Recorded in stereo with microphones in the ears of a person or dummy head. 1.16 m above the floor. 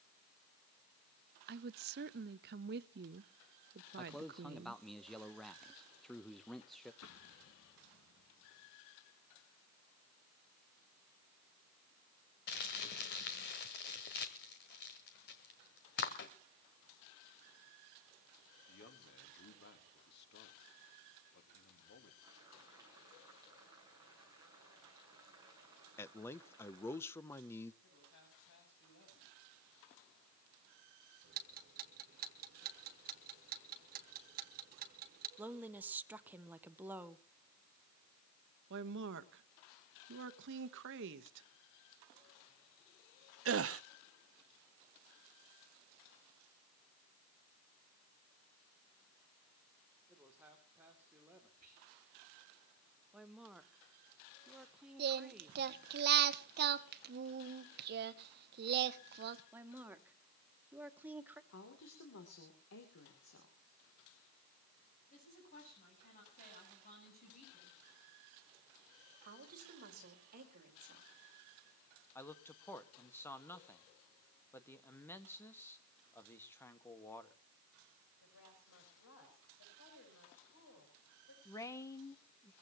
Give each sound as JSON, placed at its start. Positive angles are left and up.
{"t": 1.5, "sound": "a woman speaking", "side_deg": -40, "distance_m": 0.6}
{"t": 4.0, "sound": "a man speaking", "side_deg": 5, "distance_m": 0.6}
{"t": 7.0, "sound": "an explosion", "side_deg": 75, "distance_m": 1.7}
{"t": 12.5, "sound": "crumpling", "side_deg": 50, "distance_m": 1.3}
{"t": 18.7, "sound": "a man speaking", "side_deg": 60, "distance_m": 3.0}
{"t": 22.2, "sound": "boiling", "side_deg": -15, "distance_m": 6.5}
{"t": 26.0, "sound": "a man speaking", "side_deg": 10, "distance_m": 0.5}
{"t": 27.8, "sound": "a man speaking", "side_deg": 70, "distance_m": 10.0}
{"t": 31.2, "sound": "ticking", "side_deg": -50, "distance_m": 1.1}
{"t": 35.4, "sound": "a woman speaking", "side_deg": -10, "distance_m": 0.8}
{"t": 38.7, "sound": "a woman speaking", "side_deg": -60, "distance_m": 1.1}
{"t": 43.5, "sound": "a gasp", "side_deg": -65, "distance_m": 0.7}
{"t": 50.1, "sound": "a man speaking", "side_deg": -5, "distance_m": 2.5}
{"t": 51.6, "sound": "whispering", "side_deg": -45, "distance_m": 4.0}
{"t": 53.1, "sound": "a woman speaking", "side_deg": 0, "distance_m": 1.4}
{"t": 55.0, "sound": "singing", "side_deg": -55, "distance_m": 0.9}
{"t": 59.5, "sound": "a woman speaking", "side_deg": -10, "distance_m": 1.6}
{"t": 61.5, "sound": "a woman speaking", "side_deg": 75, "distance_m": 3.0}
{"t": 65.1, "sound": "a woman speaking", "side_deg": 45, "distance_m": 9.5}
{"t": 69.2, "sound": "a woman speaking", "side_deg": -45, "distance_m": 4.0}
{"t": 72.2, "sound": "a man speaking", "side_deg": 15, "distance_m": 1.5}
{"t": 78.2, "sound": "a woman speaking", "side_deg": 80, "distance_m": 8.0}
{"t": 81.5, "sound": "a woman speaking", "side_deg": 20, "distance_m": 1.2}